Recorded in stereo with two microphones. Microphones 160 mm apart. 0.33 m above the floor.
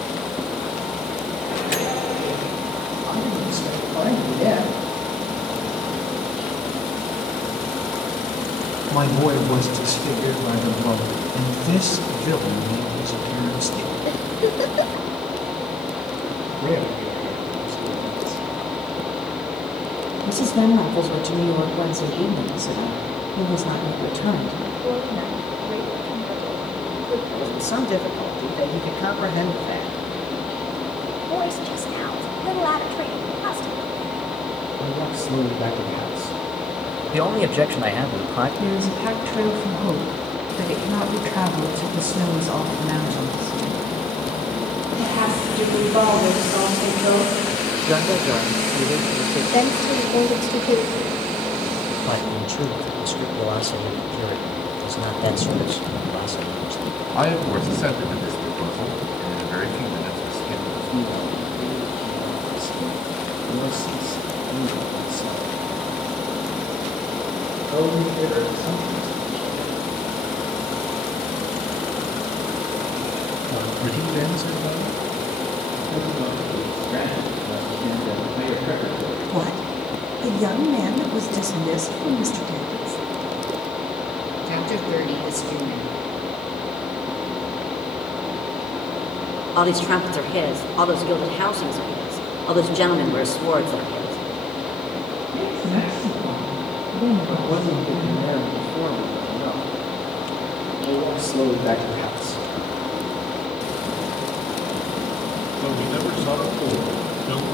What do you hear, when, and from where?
1.4 s a microwave: 60° left (ahead or behind), 4 m
3.1 s a man speaking: 15° right (ahead or behind), 9 m
8.9 s a man speaking: 45° left (ahead or behind), 2.5 m
14.1 s a giggle: 45° left (ahead or behind), 0.7 m
16.6 s a man speaking: 60° right (ahead or behind), 4.5 m
20.2 s a woman speaking: 40° left (ahead or behind), 5 m
24.8 s a woman speaking: 20° right (ahead or behind), 1.8 m
27.3 s a man speaking: 45° left (ahead or behind), 2.5 m
31.3 s a woman speaking: 30° left (ahead or behind), 3 m
34.8 s a man speaking: 55° left (ahead or behind), 2.5 m
37.1 s a man speaking: 10° right (ahead or behind), 1.1 m
38.6 s a woman speaking: 10° right (ahead or behind), 1.9 m
45.0 s a woman speaking: 35° right (ahead or behind), 9.5 m
47.9 s a man speaking: 10° right (ahead or behind), 1.2 m
49.5 s a woman speaking: 50° left (ahead or behind), 1.4 m
52.1 s a man speaking: 35° left (ahead or behind), 1.6 m
57.1 s a man speaking: 5° left (ahead or behind), 2.5 m
60.7 s a man speaking: 60° left (ahead or behind), 3.5 m
67.7 s a man speaking: 15° right (ahead or behind), 5.5 m
73.5 s a man speaking: 60° left (ahead or behind), 3 m
75.9 s a man speaking: 15° left (ahead or behind), 6.5 m
79.3 s a woman speaking: 20° right (ahead or behind), 2 m
84.5 s a woman speaking: 75° left (ahead or behind), 5.5 m
89.5 s a woman speaking: 40° left (ahead or behind), 3.5 m
95.3 s a woman speaking: 25° right (ahead or behind), 7 m
97.3 s a man speaking: 35° left (ahead or behind), 4 m
100.8 s a man speaking: 30° left (ahead or behind), 6 m
105.6 s a man speaking: 40° left (ahead or behind), 4 m